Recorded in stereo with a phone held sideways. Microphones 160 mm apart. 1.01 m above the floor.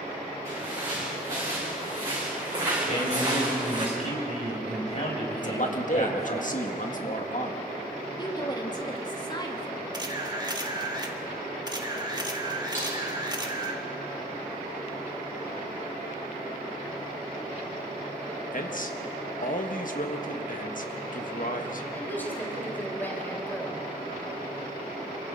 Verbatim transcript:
It's a lucky day that you'll see once more along. You know what intellect is aside from. Hence, all these relative ends give rise. Which is the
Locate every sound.
0.5 s footsteps: 20° right (ahead or behind), 7.5 m; by 3.9 s 25° right (ahead or behind), 5 m
2.9 s a man speaking: 45° left (ahead or behind), 5.5 m
5.4 s a man speaking: 55° left (ahead or behind), 1.7 m
8.2 s a woman speaking: 25° left (ahead or behind), 2 m
9.9 s a camera shutter: 25° right (ahead or behind), 1.5 m
12.8 s a snare drum: 50° left (ahead or behind), 10 m
18.5 s a man speaking: 60° left (ahead or behind), 1.4 m
21.9 s a woman speaking: 10° left (ahead or behind), 4 m